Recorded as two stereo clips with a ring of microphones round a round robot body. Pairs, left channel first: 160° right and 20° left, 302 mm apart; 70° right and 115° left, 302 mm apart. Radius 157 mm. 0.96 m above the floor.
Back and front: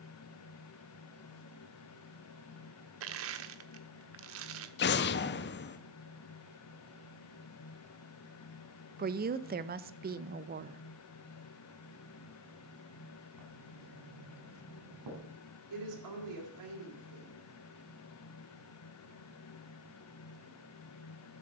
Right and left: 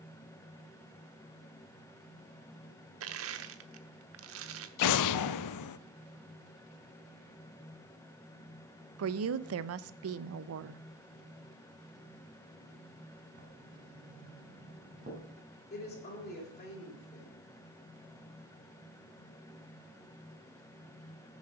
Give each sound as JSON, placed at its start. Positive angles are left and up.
{"t": 3.0, "sound": "crushing", "azimuth_deg": 70, "distance_m": 1.0}
{"t": 4.8, "sound": "an explosion", "azimuth_deg": -100, "distance_m": 0.6}
{"t": 9.0, "sound": "a woman speaking", "azimuth_deg": 80, "distance_m": 0.8}
{"t": 13.4, "sound": "writing", "azimuth_deg": 50, "distance_m": 5.5}
{"t": 15.7, "sound": "a woman speaking", "azimuth_deg": 0, "distance_m": 4.0}